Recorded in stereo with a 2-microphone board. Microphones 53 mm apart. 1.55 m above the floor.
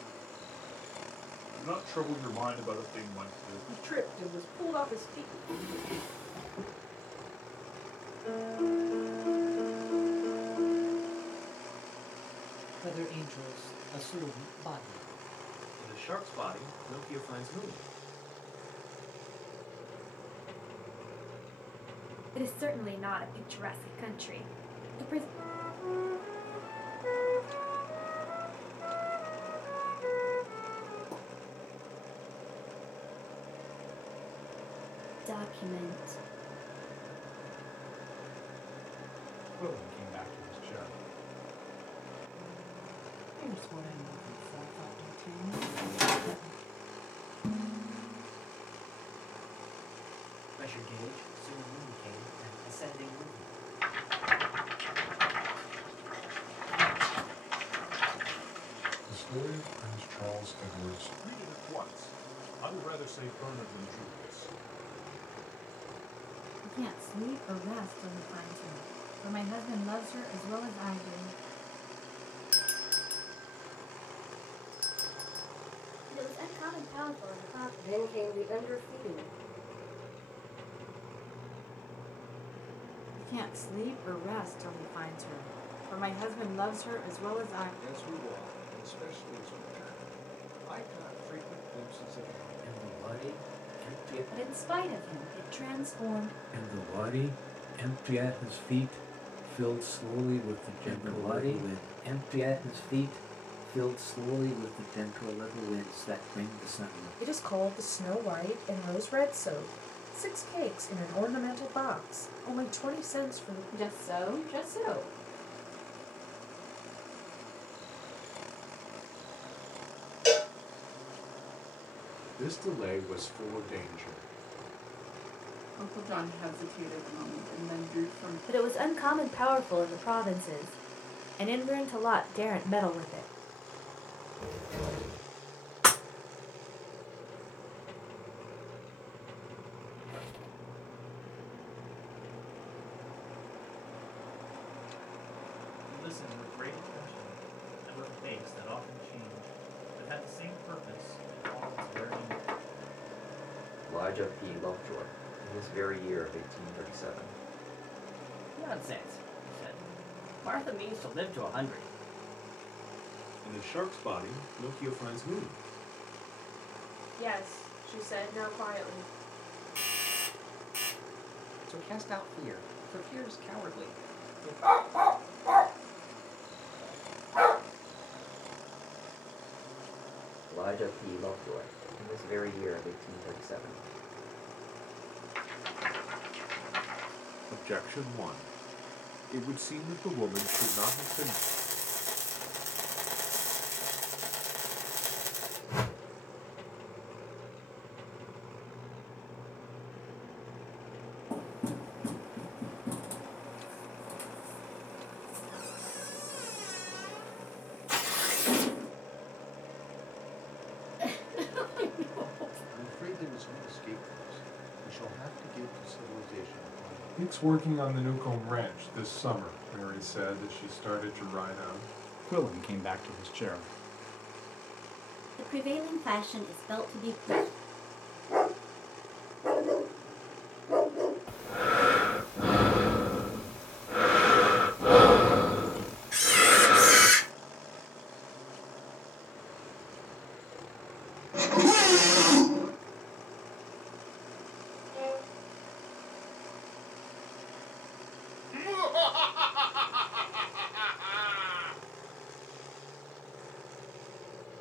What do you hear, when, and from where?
1.6 s a man speaking: 5° right (ahead or behind), 1.4 m
3.7 s a woman speaking: 55° left (ahead or behind), 1.3 m
5.3 s a drawer: 25° right (ahead or behind), 0.9 m
8.2 s a piano: 10° left (ahead or behind), 1.7 m
12.8 s a man speaking: 10° left (ahead or behind), 0.8 m
15.8 s a man speaking: 20° left (ahead or behind), 1.4 m
22.4 s a woman speaking: 30° right (ahead or behind), 0.9 m
25.4 s a flute: 60° left (ahead or behind), 1.5 m
31.1 s a pop: 5° left (ahead or behind), 1.3 m
35.2 s a woman speaking: 25° right (ahead or behind), 1.1 m
39.5 s a man speaking: 5° left (ahead or behind), 1.5 m
43.4 s a woman speaking: 35° left (ahead or behind), 0.7 m
45.5 s a crack: centre (ahead or behind), 1.4 m
47.4 s dishes clattering: 15° right (ahead or behind), 0.5 m
50.6 s a man speaking: 10° left (ahead or behind), 1.6 m
53.8 s a rattle: centre (ahead or behind), 2 m
59.1 s a man speaking: 5° left (ahead or behind), 1.6 m
61.2 s a man speaking: 80° left, 0.7 m
66.6 s a woman speaking: 35° right (ahead or behind), 1.1 m
72.5 s a doorbell: 25° right (ahead or behind), 0.5 m
76.1 s a woman speaking: 70° right (ahead or behind), 1.1 m
77.8 s a woman speaking: 40° left (ahead or behind), 1.2 m
83.2 s a woman speaking: 65° left (ahead or behind), 0.6 m
87.8 s a man speaking: 5° right (ahead or behind), 1.7 m
92.6 s a man speaking: 5° left (ahead or behind), 1.5 m
94.3 s a woman speaking: 20° right (ahead or behind), 1.2 m
96.5 s a man speaking: 40° right (ahead or behind), 1.0 m
100.9 s a man speaking: 40° left (ahead or behind), 0.8 m
107.2 s a woman speaking: 80° left, 0.7 m
113.7 s a woman speaking: 45° left (ahead or behind), 0.8 m
120.2 s a cowbell: 10° right (ahead or behind), 1.5 m
122.4 s a man speaking: 5° right (ahead or behind), 1.5 m
125.8 s a woman speaking: 75° right (ahead or behind), 1.1 m
128.5 s a woman speaking: 30° left (ahead or behind), 0.5 m
134.4 s a cupboard door: 5° left (ahead or behind), 1.5 m
135.8 s breaking glass: 10° left (ahead or behind), 1.5 m
140.0 s a squeak: 15° right (ahead or behind), 0.6 m
145.9 s a man speaking: 60° left (ahead or behind), 1.5 m
151.4 s knocking: 35° right (ahead or behind), 1.2 m
153.9 s a man speaking: 45° left (ahead or behind), 1.1 m
158.6 s a man speaking: 15° right (ahead or behind), 0.9 m
163.4 s a man speaking: 10° left (ahead or behind), 1.2 m
167.2 s a woman speaking: 55° left (ahead or behind), 1.1 m
169.8 s a doorbell: 50° right (ahead or behind), 1.3 m
171.7 s a man speaking: 10° left (ahead or behind), 0.6 m
174.6 s a dog barking: 45° right (ahead or behind), 1.4 m
180.5 s a man speaking: 80° left, 0.6 m
185.3 s a rattle: 5° right (ahead or behind), 1.0 m
187.5 s a man speaking: 45° right (ahead or behind), 0.6 m
190.3 s frying: 65° right (ahead or behind), 0.6 m
195.7 s a whoosh: 75° left (ahead or behind), 0.6 m
201.3 s knocking: 45° left (ahead or behind), 1.6 m
207.9 s tearing paper: 25° right (ahead or behind), 1.2 m
211.0 s a giggle: 30° right (ahead or behind), 1.4 m
212.7 s a man speaking: 5° left (ahead or behind), 0.9 m
217.2 s a man speaking: 70° right (ahead or behind), 1.2 m
222.3 s a man speaking: centre (ahead or behind), 0.5 m
225.4 s a woman speaking: 25° right (ahead or behind), 0.7 m
227.3 s a dog barking: 15° right (ahead or behind), 1.3 m
231.3 s breathing: 15° left (ahead or behind), 1.5 m
236.1 s a camera shutter: 5° left (ahead or behind), 1.8 m
241.3 s a scream: 60° right (ahead or behind), 0.6 m
244.9 s a violin: 50° right (ahead or behind), 1.3 m
248.5 s laughter: 50° right (ahead or behind), 0.8 m